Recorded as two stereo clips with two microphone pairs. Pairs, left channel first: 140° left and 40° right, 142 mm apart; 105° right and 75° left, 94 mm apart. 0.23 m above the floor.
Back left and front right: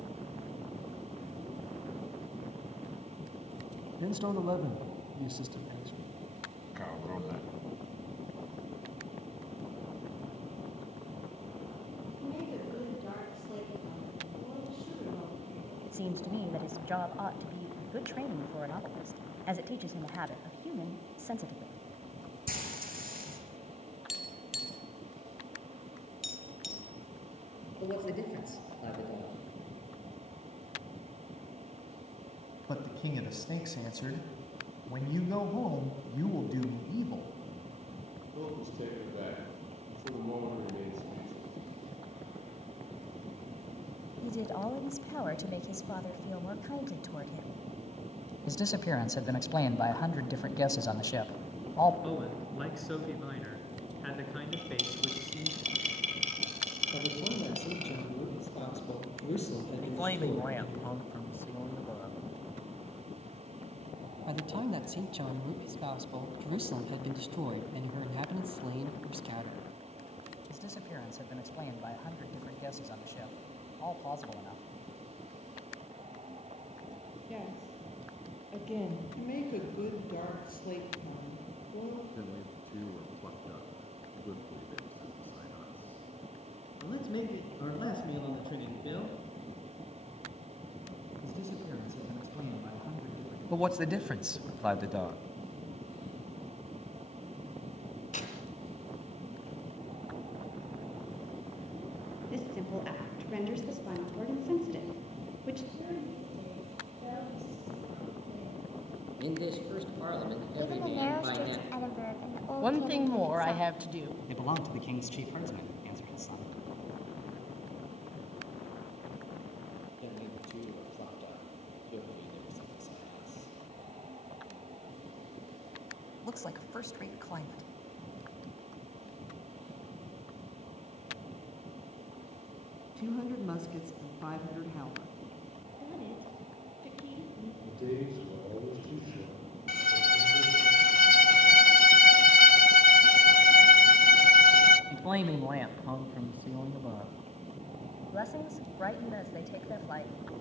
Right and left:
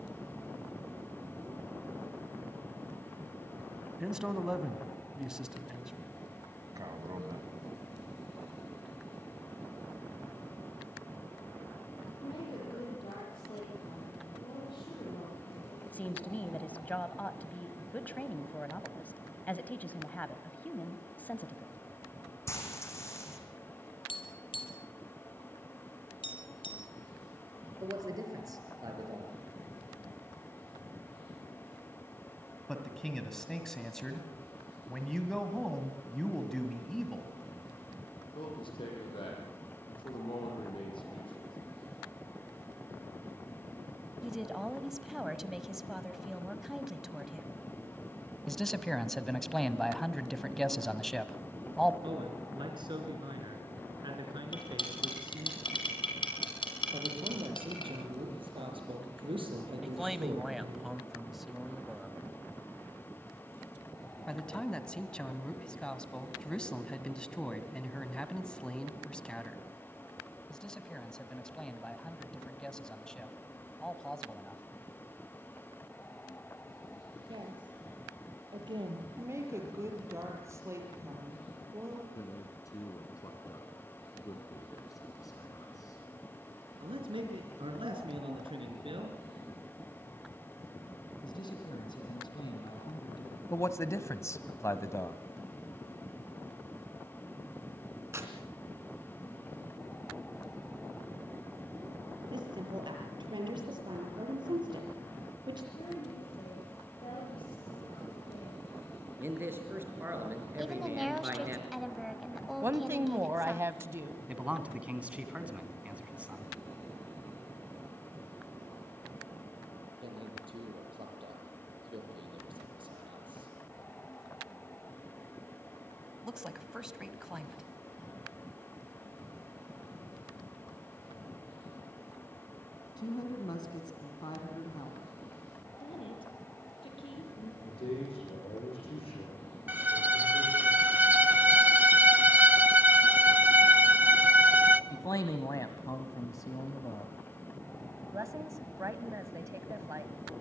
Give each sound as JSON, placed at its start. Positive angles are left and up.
{"t": 4.0, "sound": "a man speaking", "azimuth_deg": -5, "distance_m": 1.5}
{"t": 6.8, "sound": "a man speaking", "azimuth_deg": 45, "distance_m": 1.9}
{"t": 12.2, "sound": "a woman speaking", "azimuth_deg": -135, "distance_m": 9.5}
{"t": 15.9, "sound": "a woman speaking", "azimuth_deg": -85, "distance_m": 1.0}
{"t": 22.5, "sound": "frying", "azimuth_deg": -45, "distance_m": 3.0}
{"t": 24.1, "sound": "tapping", "azimuth_deg": -130, "distance_m": 2.5}
{"t": 27.8, "sound": "a man speaking", "azimuth_deg": 125, "distance_m": 5.0}
{"t": 32.7, "sound": "a man speaking", "azimuth_deg": 180, "distance_m": 1.9}
{"t": 38.4, "sound": "a man speaking", "azimuth_deg": -80, "distance_m": 7.5}
{"t": 44.2, "sound": "a woman speaking", "azimuth_deg": 160, "distance_m": 1.3}
{"t": 48.5, "sound": "a man speaking", "azimuth_deg": 180, "distance_m": 1.2}
{"t": 52.0, "sound": "a man speaking", "azimuth_deg": 50, "distance_m": 2.5}
{"t": 54.5, "sound": "cutlery clinking", "azimuth_deg": -75, "distance_m": 4.0}
{"t": 56.9, "sound": "a man speaking", "azimuth_deg": 100, "distance_m": 5.5}
{"t": 59.8, "sound": "a man speaking", "azimuth_deg": 170, "distance_m": 1.0}
{"t": 64.3, "sound": "a man speaking", "azimuth_deg": -30, "distance_m": 1.6}
{"t": 70.5, "sound": "a man speaking", "azimuth_deg": -175, "distance_m": 1.6}
{"t": 77.3, "sound": "a woman speaking", "azimuth_deg": 45, "distance_m": 5.0}
{"t": 79.2, "sound": "a woman speaking", "azimuth_deg": 135, "distance_m": 5.5}
{"t": 82.2, "sound": "a man speaking", "azimuth_deg": -145, "distance_m": 2.0}
{"t": 86.8, "sound": "a man speaking", "azimuth_deg": 85, "distance_m": 4.0}
{"t": 91.2, "sound": "a man speaking", "azimuth_deg": -110, "distance_m": 2.5}
{"t": 93.5, "sound": "a man speaking", "azimuth_deg": -120, "distance_m": 1.2}
{"t": 98.1, "sound": "tearing paper", "azimuth_deg": 135, "distance_m": 3.0}
{"t": 102.3, "sound": "a woman speaking", "azimuth_deg": 45, "distance_m": 6.0}
{"t": 105.7, "sound": "a woman speaking", "azimuth_deg": -85, "distance_m": 7.5}
{"t": 109.2, "sound": "a man speaking", "azimuth_deg": 10, "distance_m": 4.0}
{"t": 110.6, "sound": "a woman speaking", "azimuth_deg": 175, "distance_m": 1.1}
{"t": 112.6, "sound": "a woman speaking", "azimuth_deg": 35, "distance_m": 1.1}
{"t": 114.3, "sound": "a man speaking", "azimuth_deg": 150, "distance_m": 2.5}
{"t": 120.0, "sound": "a man speaking", "azimuth_deg": 105, "distance_m": 5.0}
{"t": 126.2, "sound": "a woman speaking", "azimuth_deg": 155, "distance_m": 1.3}
{"t": 133.0, "sound": "a woman speaking", "azimuth_deg": -125, "distance_m": 2.0}
{"t": 135.8, "sound": "a woman speaking", "azimuth_deg": -120, "distance_m": 5.5}
{"t": 137.7, "sound": "a man speaking", "azimuth_deg": -95, "distance_m": 10.0}
{"t": 139.7, "sound": "a violin", "azimuth_deg": 150, "distance_m": 0.5}
{"t": 144.9, "sound": "a man speaking", "azimuth_deg": -115, "distance_m": 1.2}
{"t": 148.1, "sound": "a woman speaking", "azimuth_deg": 95, "distance_m": 1.2}